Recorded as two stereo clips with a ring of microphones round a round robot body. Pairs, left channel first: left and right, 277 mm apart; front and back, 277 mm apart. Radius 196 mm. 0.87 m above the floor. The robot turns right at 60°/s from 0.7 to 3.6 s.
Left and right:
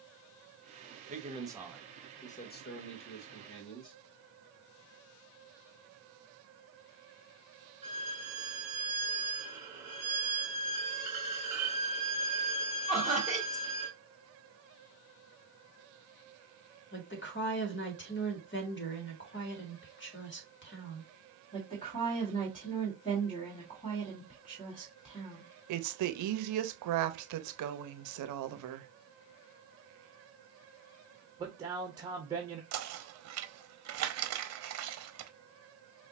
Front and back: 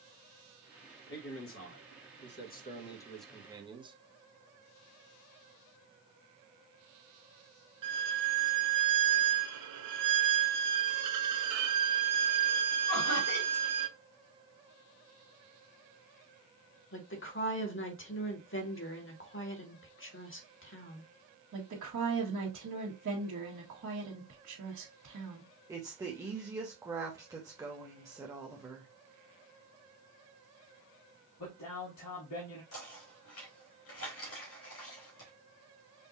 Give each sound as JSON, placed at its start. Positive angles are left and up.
{"t": 1.1, "sound": "a man speaking", "azimuth_deg": -40, "distance_m": 1.2}
{"t": 7.8, "sound": "a violin", "azimuth_deg": -175, "distance_m": 0.8}
{"t": 12.9, "sound": "laughter", "azimuth_deg": 0, "distance_m": 3.0}
{"t": 16.9, "sound": "a woman speaking", "azimuth_deg": 45, "distance_m": 1.7}
{"t": 21.5, "sound": "a woman speaking", "azimuth_deg": 160, "distance_m": 1.6}
{"t": 25.7, "sound": "a woman speaking", "azimuth_deg": -100, "distance_m": 0.7}
{"t": 31.4, "sound": "a man speaking", "azimuth_deg": -15, "distance_m": 1.2}
{"t": 32.7, "sound": "knocking", "azimuth_deg": -55, "distance_m": 0.8}